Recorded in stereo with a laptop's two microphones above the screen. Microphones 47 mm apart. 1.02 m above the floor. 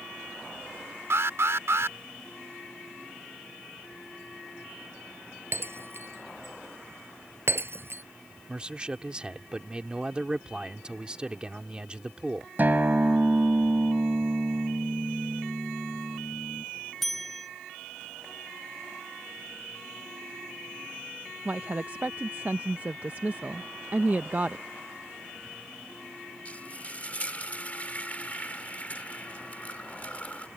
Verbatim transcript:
Mercer shook his head, but made no other reply until we stood again on the edge of the pool. Mike had expected sentence of dismissal, and he had got it.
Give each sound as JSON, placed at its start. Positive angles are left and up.
{"t": 1.1, "sound": "an alarm", "side_deg": -65}
{"t": 5.5, "sound": "breaking glass", "side_deg": -60}
{"t": 8.5, "sound": "a man speaking", "side_deg": -20}
{"t": 12.6, "sound": "a guitar", "side_deg": -40}
{"t": 17.0, "sound": "a bell", "side_deg": 5}
{"t": 21.4, "sound": "a woman speaking", "side_deg": -35}
{"t": 26.4, "sound": "frying", "side_deg": 35}